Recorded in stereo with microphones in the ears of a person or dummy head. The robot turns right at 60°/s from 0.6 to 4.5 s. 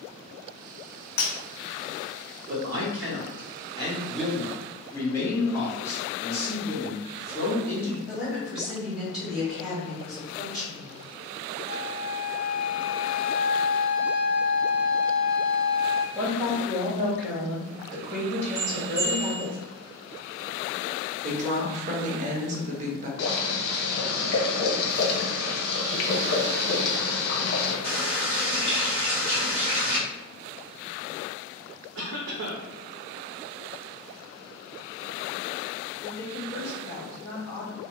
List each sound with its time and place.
1.2 s breaking glass: 55° left (ahead or behind), 1.0 m; by 1.3 s 50° left (ahead or behind), 1.0 m
2.5 s a man speaking: 105° right, 1.4 m; by 8.0 s 15° left, 1.4 m
8.1 s a woman speaking: 5° right (ahead or behind), 1.6 m
11.7 s a flute: 35° left (ahead or behind), 0.9 m
16.1 s a woman speaking: 10° right (ahead or behind), 1.5 m
18.6 s a bell: 30° left (ahead or behind), 1.6 m
21.2 s a woman speaking: 45° right (ahead or behind), 0.9 m
23.2 s boiling: 60° left (ahead or behind), 0.9 m
27.8 s a running tap: 10° right (ahead or behind), 1.4 m
31.9 s a cough: 80° right, 0.6 m
36.0 s a woman speaking: 15° left (ahead or behind), 1.4 m